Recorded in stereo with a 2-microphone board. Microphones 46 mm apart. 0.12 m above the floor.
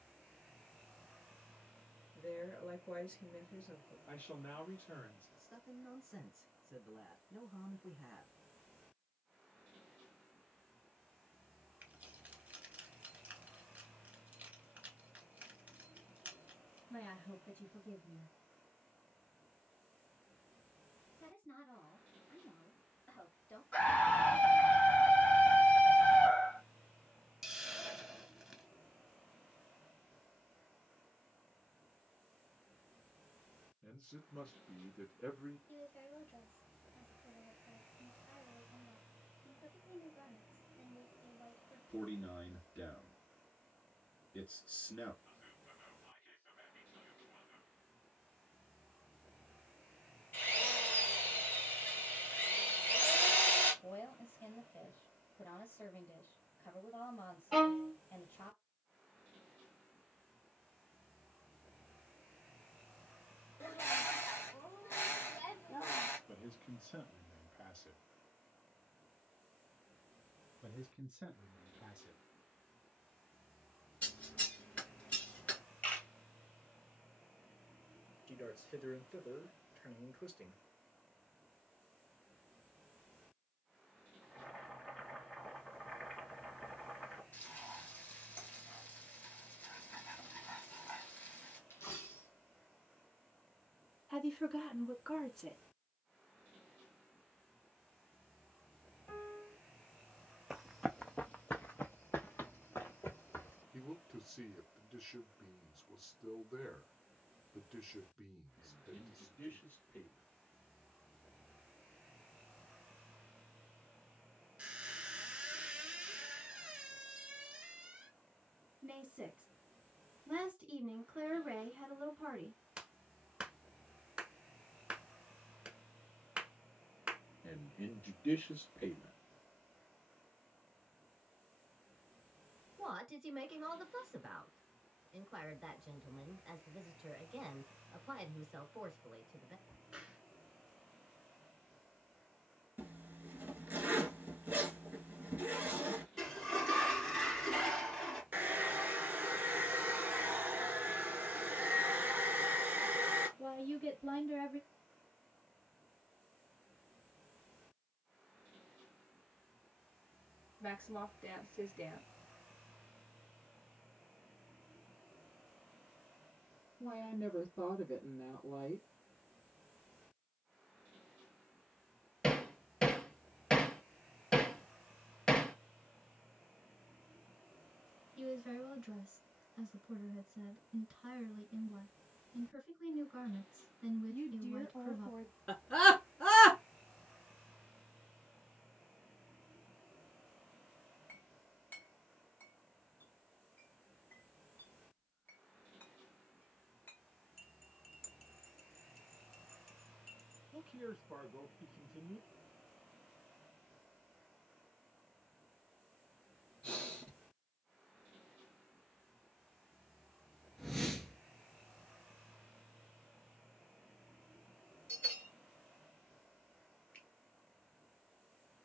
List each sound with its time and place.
2.1 s a woman speaking: 30° left (ahead or behind), 1.5 m
4.1 s a man speaking: 45° left (ahead or behind), 1.6 m
5.4 s a man speaking: 10° left (ahead or behind), 1.7 m
11.8 s keys jangling: 40° right (ahead or behind), 0.9 m
16.9 s a woman speaking: 40° left (ahead or behind), 2.5 m
21.2 s a woman speaking: 40° left (ahead or behind), 2.5 m
23.7 s a scream: 30° left (ahead or behind), 1.9 m
27.4 s a hiss: 15° right (ahead or behind), 0.5 m
33.8 s a man speaking: 20° left (ahead or behind), 1.5 m
35.7 s a woman speaking: 50° left (ahead or behind), 1.9 m
41.9 s a man speaking: 35° left (ahead or behind), 1.8 m
45.2 s whispering: 40° left (ahead or behind), 2.5 m
50.3 s a drill: 50° left (ahead or behind), 1.9 m
53.8 s a woman speaking: 50° left (ahead or behind), 2.0 m
57.5 s a violin: 5° right (ahead or behind), 1.0 m
63.6 s a bird: 65° left (ahead or behind), 0.6 m
66.3 s a man speaking: 25° left (ahead or behind), 1.7 m
70.6 s a man speaking: 25° right (ahead or behind), 1.1 m
74.0 s scissors: 35° left (ahead or behind), 1.9 m
75.8 s a camera shutter: 35° left (ahead or behind), 1.4 m
78.3 s a man speaking: 15° left (ahead or behind), 1.7 m
84.2 s boiling: 15° left (ahead or behind), 1.8 m
87.3 s frying: 45° left (ahead or behind), 1.0 m
91.7 s a dropped coin: 75° left (ahead or behind), 0.9 m
94.1 s a woman speaking: 10° left (ahead or behind), 1.1 m
99.1 s a piano: 60° left (ahead or behind), 1.0 m
100.5 s running footsteps: 10° right (ahead or behind), 0.5 m; by 103.6 s 75° left (ahead or behind), 1.6 m
103.7 s a man speaking: 5° left (ahead or behind), 1.2 m
108.6 s a man speaking: 45° left (ahead or behind), 1.6 m
114.6 s a squeak: 25° right (ahead or behind), 0.5 m
118.8 s a woman speaking: 25° right (ahead or behind), 1.4 m
122.8 s a clap: 25° right (ahead or behind), 0.9 m
127.4 s a man speaking: 45° left (ahead or behind), 1.5 m
132.8 s a woman speaking: 5° right (ahead or behind), 1.3 m
139.7 s a crack: 20° right (ahead or behind), 1.3 m
142.8 s a zipper: 45° right (ahead or behind), 0.9 m
146.2 s a sliding door: 15° left (ahead or behind), 1.3 m
148.3 s a hair dryer: 45° right (ahead or behind), 0.6 m
153.4 s a woman speaking: 35° left (ahead or behind), 2.0 m
160.6 s a woman speaking: 35° left (ahead or behind), 2 m
166.8 s a woman speaking: 35° left (ahead or behind), 1.9 m
172.2 s hammering: 20° left (ahead or behind), 0.5 m
178.2 s a woman speaking: 5° right (ahead or behind), 1.8 m
184.1 s a woman speaking: 45° left (ahead or behind), 1.8 m
185.5 s a scream: 20° left (ahead or behind), 1.2 m
191.1 s a clink: 45° left (ahead or behind), 1.5 m
197.4 s cutlery clinking: 5° left (ahead or behind), 1.1 m
200.5 s a man speaking: 15° right (ahead or behind), 1.1 m
206.6 s breathing: 25° left (ahead or behind), 1.7 m
210.6 s a whoosh: 10° left (ahead or behind), 0.5 m
214.9 s a bell: 40° left (ahead or behind), 2 m
216.9 s a finger snap: 30° left (ahead or behind), 1.2 m